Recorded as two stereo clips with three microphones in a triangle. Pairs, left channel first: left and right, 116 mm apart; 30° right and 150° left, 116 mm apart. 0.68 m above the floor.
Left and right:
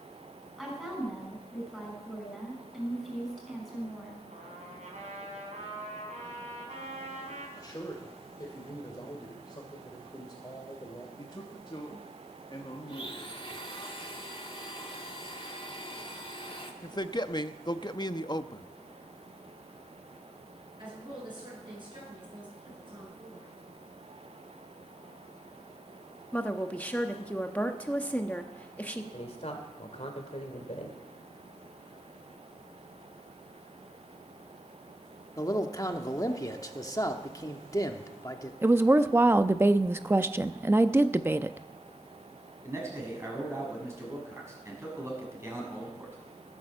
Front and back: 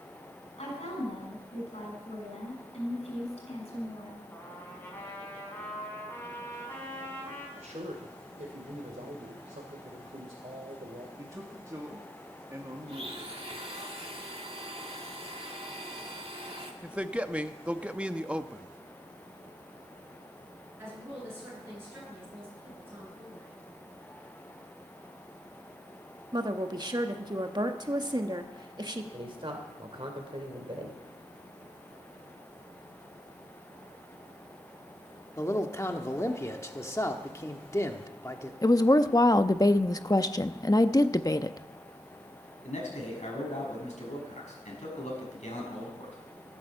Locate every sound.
0.6 s a woman speaking: straight ahead, 6.5 m
4.3 s a trumpet: 105° right, 4.5 m
7.6 s a man speaking: 145° left, 2.5 m
11.2 s a man speaking: 100° left, 1.5 m
12.9 s a blender: 125° left, 1.6 m
16.8 s a man speaking: 80° left, 0.6 m
20.8 s a woman speaking: 140° right, 9 m
26.3 s a woman speaking: 160° left, 1.2 m
29.1 s a man speaking: 110° left, 3 m
35.4 s a man speaking: 30° left, 1.2 m
38.6 s a woman speaking: 40° right, 0.6 m
42.6 s a man speaking: 20° right, 6 m